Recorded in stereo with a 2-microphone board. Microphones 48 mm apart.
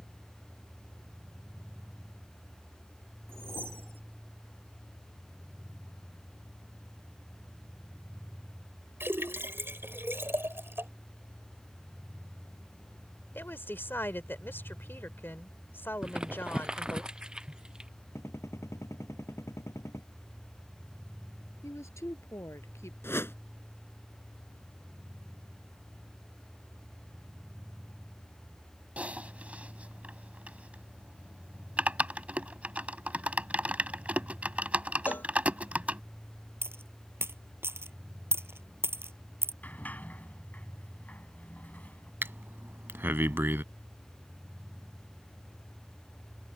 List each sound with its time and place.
3.3 s a whoosh: 55° right (ahead or behind)
9.0 s a splash: 55° right (ahead or behind)
13.3 s a woman speaking: 50° left (ahead or behind)
16.0 s crumpling: 15° right (ahead or behind)
18.1 s a gunshot: 85° left
21.6 s a woman speaking: 85° left
23.0 s a whoosh: 55° left (ahead or behind)
29.0 s typing on a keyboard: 30° right (ahead or behind)
35.1 s a cowbell: 45° left (ahead or behind)
36.6 s a dropped coin: 55° right (ahead or behind)
39.6 s a sliding door: 35° left (ahead or behind)
42.2 s breathing: 50° right (ahead or behind)